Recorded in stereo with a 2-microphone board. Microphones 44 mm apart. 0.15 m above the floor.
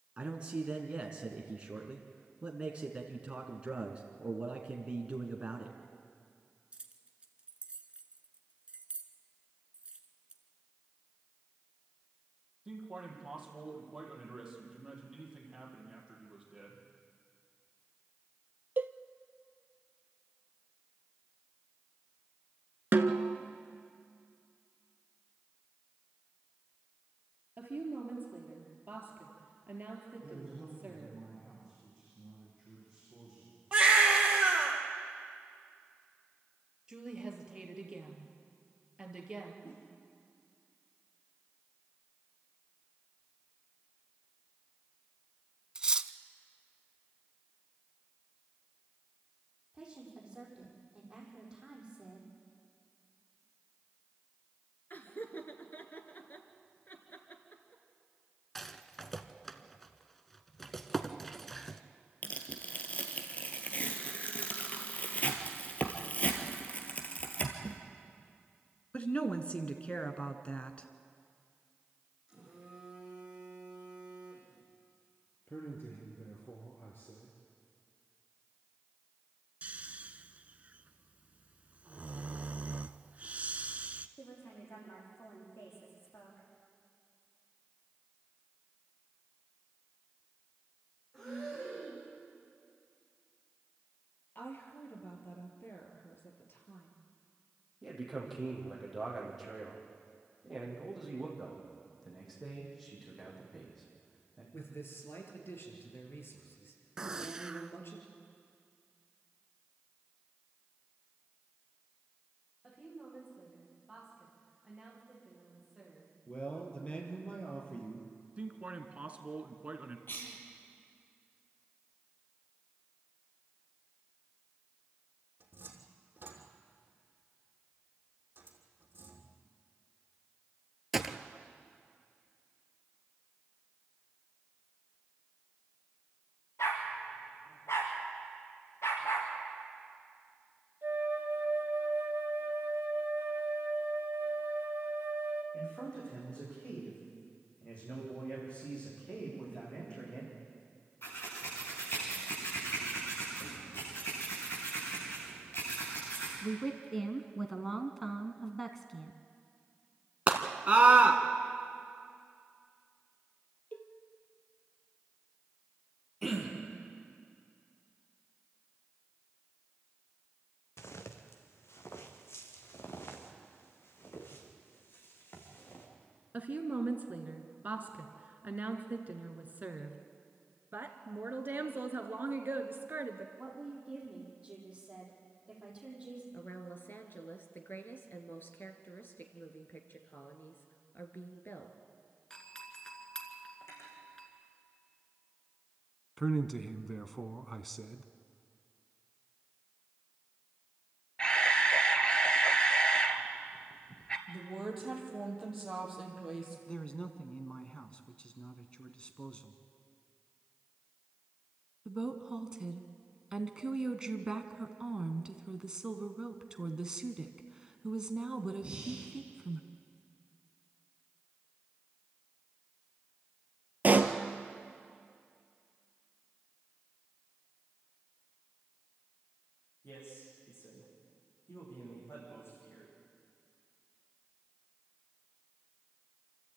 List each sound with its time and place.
0.2 s a man speaking: 25° right (ahead or behind), 1.9 m
6.7 s keys jangling: 25° right (ahead or behind), 1.4 m
12.7 s a man speaking: 10° right (ahead or behind), 5 m
18.8 s a cowbell: 50° right (ahead or behind), 0.6 m
22.9 s a snare drum: 50° right (ahead or behind), 1.2 m
27.6 s a woman speaking: 40° right (ahead or behind), 3.5 m
30.2 s a man speaking: centre (ahead or behind), 8 m
33.7 s a baby crying: 25° right (ahead or behind), 3.5 m
36.9 s a woman speaking: 15° right (ahead or behind), 3.5 m
39.6 s a whoosh: 80° left, 4 m
45.8 s cutlery clinking: 20° right (ahead or behind), 0.6 m
49.7 s a woman speaking: 15° right (ahead or behind), 6.5 m
54.9 s laughter: 45° left (ahead or behind), 2.5 m
58.5 s a rattle: 5° left (ahead or behind), 1.1 m
62.2 s tearing paper: 35° left (ahead or behind), 2 m
68.9 s a woman speaking: 30° left (ahead or behind), 1.4 m
72.3 s a phone buzzing: 15° right (ahead or behind), 5.5 m
75.5 s a man speaking: 60° left (ahead or behind), 3.5 m
79.6 s snoring: 35° right (ahead or behind), 0.7 m
84.2 s a woman speaking: 80° left, 7.5 m
91.1 s breathing: 10° left (ahead or behind), 9 m
94.3 s a woman speaking: 55° left (ahead or behind), 3.5 m
97.8 s a man speaking: centre (ahead or behind), 5 m
101.4 s a man speaking: centre (ahead or behind), 7.5 m
104.5 s a man speaking: 65° left (ahead or behind), 4 m
107.0 s a gunshot: 15° right (ahead or behind), 0.8 m
112.6 s a woman speaking: 5° left (ahead or behind), 10 m
116.3 s a man speaking: 25° left (ahead or behind), 4 m
118.4 s a man speaking: 30° right (ahead or behind), 1.7 m
120.1 s a cough: 55° left (ahead or behind), 5 m
125.4 s a cupboard door: 50° right (ahead or behind), 3 m
130.9 s a gunshot: 5° right (ahead or behind), 1.1 m
136.6 s a dog barking: 85° left, 5.5 m
140.8 s a flute: 50° right (ahead or behind), 2.5 m
145.5 s a man speaking: 25° left (ahead or behind), 8.5 m
151.0 s scissors: 60° left (ahead or behind), 9.5 m
156.4 s a woman speaking: 5° left (ahead or behind), 1.2 m
160.3 s a scream: 30° right (ahead or behind), 1.6 m
163.7 s a cowbell: 35° left (ahead or behind), 1.7 m
166.2 s throat clearing: 5° left (ahead or behind), 3.5 m
170.8 s footsteps: 85° left, 2 m; by 175.8 s 55° left (ahead or behind), 5.5 m
176.3 s a woman speaking: 40° right (ahead or behind), 2.0 m
180.7 s a woman speaking: 50° right (ahead or behind), 2.0 m
183.4 s a woman speaking: 20° right (ahead or behind), 6 m
186.3 s a woman speaking: 55° left (ahead or behind), 2.5 m
192.3 s a doorbell: 15° left (ahead or behind), 2.5 m
193.6 s cutlery clinking: 85° left, 5.5 m
196.2 s a man speaking: 5° left (ahead or behind), 1.1 m
201.2 s a camera shutter: 25° left (ahead or behind), 1.5 m
204.3 s a woman speaking: 10° right (ahead or behind), 4.5 m
206.7 s a man speaking: 25° left (ahead or behind), 1.4 m
211.8 s a woman speaking: 15° right (ahead or behind), 1.4 m
218.6 s breathing: 25° right (ahead or behind), 7 m
223.8 s a pop: 40° right (ahead or behind), 1.3 m
229.8 s a man speaking: 65° left (ahead or behind), 9 m